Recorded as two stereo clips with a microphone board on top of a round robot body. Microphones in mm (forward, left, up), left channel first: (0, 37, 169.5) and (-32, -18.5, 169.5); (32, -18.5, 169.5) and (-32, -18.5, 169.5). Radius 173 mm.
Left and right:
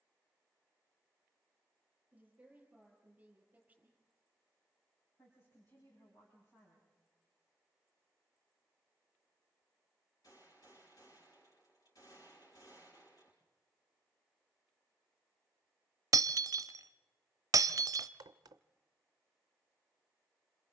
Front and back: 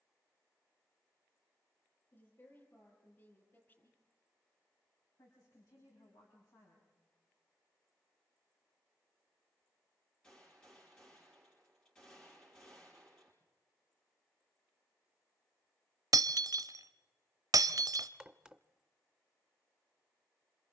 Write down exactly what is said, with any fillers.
It is very far from being a fiction. Princess continued her walk in silence.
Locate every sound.
2.1 s a woman speaking: 50° right, 8 m
5.2 s a woman speaking: 10° left, 5.5 m
10.2 s a gunshot: 75° left, 5.5 m
16.1 s breaking glass: 155° right, 0.6 m
18.2 s a crack: 100° right, 0.6 m